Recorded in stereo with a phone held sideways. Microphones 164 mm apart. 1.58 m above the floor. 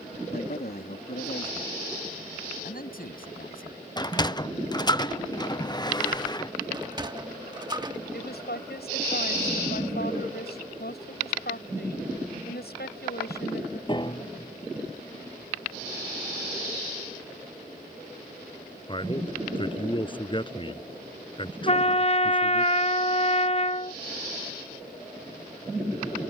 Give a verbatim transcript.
And then two seconds. It was by his advice that my father risked most of his property in the speculation that... I hope that you will forget me and try to forget.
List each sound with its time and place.
0.3 s a man speaking: 65° left (ahead or behind)
2.6 s a man speaking: 65° left (ahead or behind)
4.0 s a sliding door: 25° left (ahead or behind)
6.7 s a sliding door: 25° right (ahead or behind)
8.1 s a woman speaking: 80° left
13.9 s a piano: 30° left (ahead or behind)
18.9 s a man speaking: 30° left (ahead or behind)
21.7 s a trumpet: 40° left (ahead or behind)